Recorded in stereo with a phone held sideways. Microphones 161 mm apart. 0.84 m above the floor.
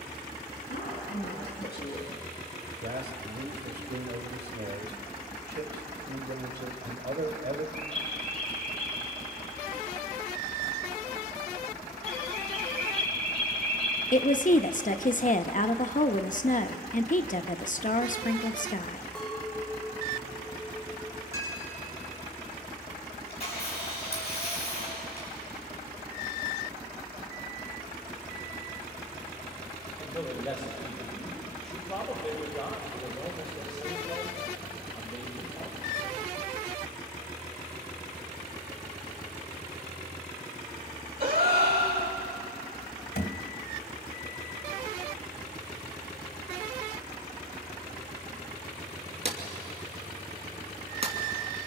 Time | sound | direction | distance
0.7 | a woman speaking | 70° left (ahead or behind) | 7 m
2.8 | a man speaking | 75° right (ahead or behind) | 2.5 m
7.7 | a bird | 5° left (ahead or behind) | 9 m
14.1 | a woman speaking | 50° left (ahead or behind) | 0.7 m
19.1 | a clink | 5° left (ahead or behind) | 2.5 m
21.3 | a clink | 15° right (ahead or behind) | 4.5 m
23.3 | a camera shutter | 35° left (ahead or behind) | 8 m
30.0 | a man speaking | 5° left (ahead or behind) | 3 m
41.2 | a gasp | 70° right (ahead or behind) | 2.5 m
43.1 | a thud | 70° left (ahead or behind) | 2 m
49.2 | a drawer | 40° right (ahead or behind) | 2.5 m